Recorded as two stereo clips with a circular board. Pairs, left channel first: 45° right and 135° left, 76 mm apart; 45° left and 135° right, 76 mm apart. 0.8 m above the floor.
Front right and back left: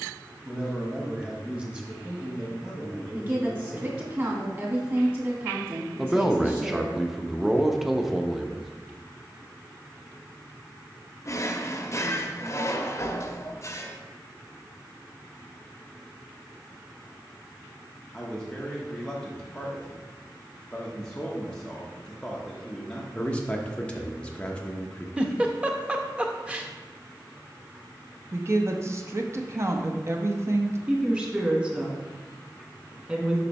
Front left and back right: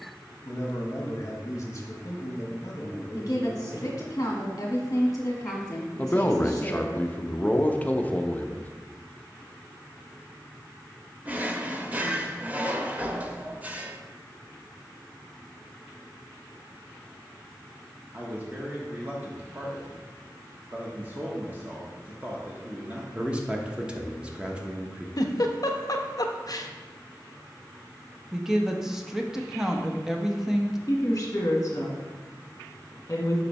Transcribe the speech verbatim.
Give a strict account of everything to their captain, who A bell takes the rang ship. sharply from the row of telephone labels. I was very reluctant to part with him, but I consoled myself with the thought that he would not. Her respect for Tim was gradually increasing. We give a strict account of everything. Keep your spirits up, and with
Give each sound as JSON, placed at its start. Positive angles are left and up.
{"t": 0.4, "sound": "a man speaking", "azimuth_deg": 65, "distance_m": 1.2}
{"t": 3.1, "sound": "a woman speaking", "azimuth_deg": 85, "distance_m": 1.8}
{"t": 6.0, "sound": "a man speaking", "azimuth_deg": 55, "distance_m": 0.5}
{"t": 11.2, "sound": "a drawer", "azimuth_deg": -70, "distance_m": 0.6}
{"t": 18.1, "sound": "a man speaking", "azimuth_deg": -115, "distance_m": 1.0}
{"t": 23.1, "sound": "a man speaking", "azimuth_deg": -90, "distance_m": 0.8}
{"t": 25.2, "sound": "a giggle", "azimuth_deg": 65, "distance_m": 0.6}
{"t": 28.3, "sound": "a woman speaking", "azimuth_deg": 145, "distance_m": 0.7}
{"t": 30.9, "sound": "a woman speaking", "azimuth_deg": 65, "distance_m": 1.4}